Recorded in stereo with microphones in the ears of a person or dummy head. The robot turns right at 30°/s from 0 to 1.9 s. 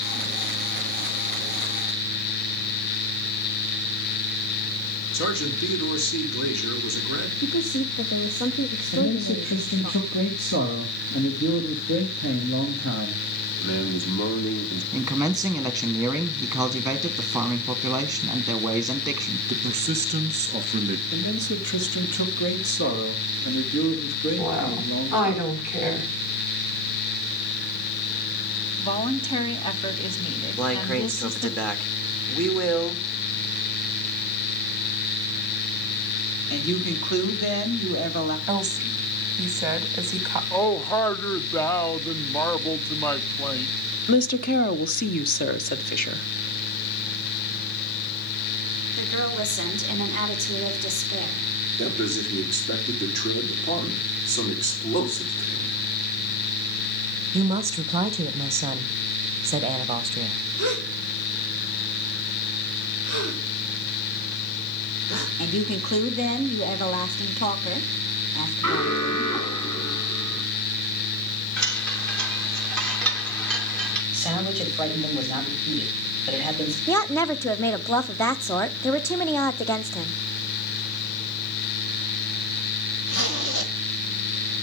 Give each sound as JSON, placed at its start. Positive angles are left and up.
{"t": 5.1, "sound": "a man speaking", "side_deg": 80, "distance_m": 3.5}
{"t": 7.4, "sound": "a woman speaking", "side_deg": 70, "distance_m": 1.1}
{"t": 8.9, "sound": "a man speaking", "side_deg": 85, "distance_m": 2.5}
{"t": 13.6, "sound": "a man speaking", "side_deg": 60, "distance_m": 3.0}
{"t": 14.9, "sound": "a man speaking", "side_deg": 0, "distance_m": 1.1}
{"t": 19.5, "sound": "a man speaking", "side_deg": -35, "distance_m": 2.0}
{"t": 21.1, "sound": "a man speaking", "side_deg": 65, "distance_m": 2.5}
{"t": 24.4, "sound": "a woman speaking", "side_deg": 60, "distance_m": 7.5}
{"t": 28.8, "sound": "a woman speaking", "side_deg": 25, "distance_m": 1.4}
{"t": 30.6, "sound": "a man speaking", "side_deg": 5, "distance_m": 2.5}
{"t": 36.5, "sound": "a woman speaking", "side_deg": 65, "distance_m": 2.0}
{"t": 38.5, "sound": "a woman speaking", "side_deg": -20, "distance_m": 1.9}
{"t": 40.5, "sound": "a man speaking", "side_deg": 15, "distance_m": 0.8}
{"t": 44.1, "sound": "a woman speaking", "side_deg": 55, "distance_m": 0.7}
{"t": 49.0, "sound": "a woman speaking", "side_deg": 75, "distance_m": 3.5}
{"t": 51.8, "sound": "a man speaking", "side_deg": 35, "distance_m": 4.0}
{"t": 57.3, "sound": "a woman speaking", "side_deg": -30, "distance_m": 1.1}
{"t": 60.6, "sound": "a gasp", "side_deg": 75, "distance_m": 5.5}
{"t": 65.4, "sound": "a woman speaking", "side_deg": 35, "distance_m": 1.4}
{"t": 68.6, "sound": "an alarm", "side_deg": 25, "distance_m": 4.5}
{"t": 71.6, "sound": "a chime", "side_deg": 5, "distance_m": 1.9}
{"t": 74.1, "sound": "a man speaking", "side_deg": 35, "distance_m": 3.5}
{"t": 76.9, "sound": "a woman speaking", "side_deg": 15, "distance_m": 1.1}
{"t": 83.1, "sound": "a zipper", "side_deg": 70, "distance_m": 2.0}